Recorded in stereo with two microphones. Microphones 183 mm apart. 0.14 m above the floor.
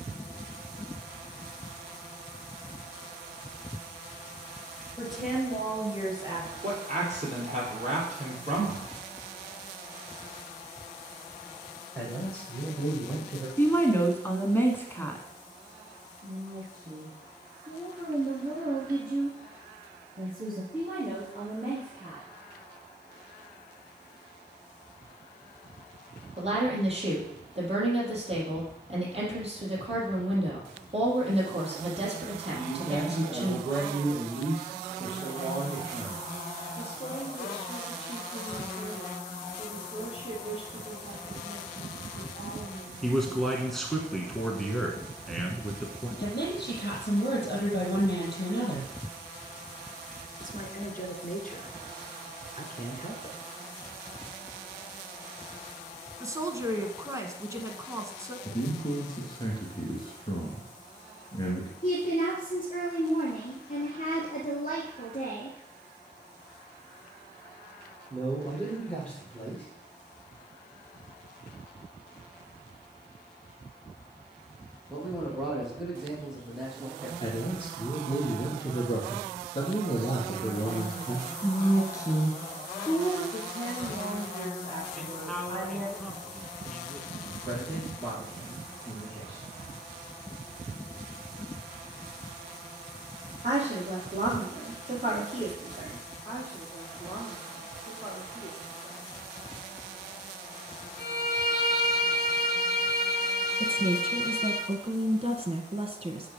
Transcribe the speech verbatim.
For ten long years after. What accident hath wrapped him from her? At last, the old lady went to her. See my notes on the Manx cat. Milky. Where in the world did you... And Susan, see my notes on the Manx cat. The ladder in the chute, the burning of the stable, and the entrance through the card-room window, all were in the course of a desperate attempt to get into the chimney. He was gliding swiftly toward the earth, and with the point. At length she caught some words uttered by one man to another. It's my energetic nature. I can't help it. The soldiery of Christ, which it had cost such. The influence of sanctity is strong, and he had been out since early morning and had a delightful day. No, I didn't gas the place. Everyone abroad has good examples of the national character. At last, the old lady went to her brother. Suddenly, the laugh of the Roman Milky. For ten long years afterwards, I met President Washington in the case. I should have left long ago, so far as he is concerned. I should have left long ago, so far as he is concerned. Its nature is like opaline dove's neck lustrous,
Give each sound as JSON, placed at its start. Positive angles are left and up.
{"t": 5.0, "sound": "a woman speaking", "side_deg": 5, "distance_m": 4.0}
{"t": 6.6, "sound": "a man speaking", "side_deg": -40, "distance_m": 4.0}
{"t": 11.9, "sound": "a man speaking", "side_deg": 5, "distance_m": 4.5}
{"t": 13.6, "sound": "a woman speaking", "side_deg": 10, "distance_m": 1.2}
{"t": 16.2, "sound": "a woman speaking", "side_deg": -50, "distance_m": 4.5}
{"t": 20.7, "sound": "a woman speaking", "side_deg": -10, "distance_m": 3.0}
{"t": 26.4, "sound": "a woman speaking", "side_deg": -35, "distance_m": 4.0}
{"t": 32.6, "sound": "a man speaking", "side_deg": -40, "distance_m": 4.5}
{"t": 36.8, "sound": "a woman speaking", "side_deg": 35, "distance_m": 3.5}
{"t": 43.0, "sound": "a man speaking", "side_deg": 0, "distance_m": 1.3}
{"t": 46.2, "sound": "a woman speaking", "side_deg": 65, "distance_m": 3.5}
{"t": 50.4, "sound": "a man speaking", "side_deg": 45, "distance_m": 1.6}
{"t": 56.2, "sound": "a woman speaking", "side_deg": -20, "distance_m": 1.0}
{"t": 58.5, "sound": "a man speaking", "side_deg": 25, "distance_m": 2.5}
{"t": 61.8, "sound": "a woman speaking", "side_deg": 40, "distance_m": 2.0}
{"t": 68.1, "sound": "a man speaking", "side_deg": 5, "distance_m": 4.5}
{"t": 74.9, "sound": "a man speaking", "side_deg": 0, "distance_m": 4.5}
{"t": 77.2, "sound": "a man speaking", "side_deg": 30, "distance_m": 3.0}
{"t": 81.4, "sound": "a woman speaking", "side_deg": 20, "distance_m": 1.7}
{"t": 83.3, "sound": "a woman speaking", "side_deg": -30, "distance_m": 5.0}
{"t": 85.0, "sound": "a man speaking", "side_deg": 0, "distance_m": 1.5}
{"t": 87.4, "sound": "a man speaking", "side_deg": 15, "distance_m": 4.0}
{"t": 93.4, "sound": "a woman speaking", "side_deg": -40, "distance_m": 4.0}
{"t": 96.2, "sound": "a woman speaking", "side_deg": 15, "distance_m": 3.5}
{"t": 101.0, "sound": "a violin", "side_deg": 65, "distance_m": 1.7}
{"t": 103.6, "sound": "a woman speaking", "side_deg": -35, "distance_m": 1.2}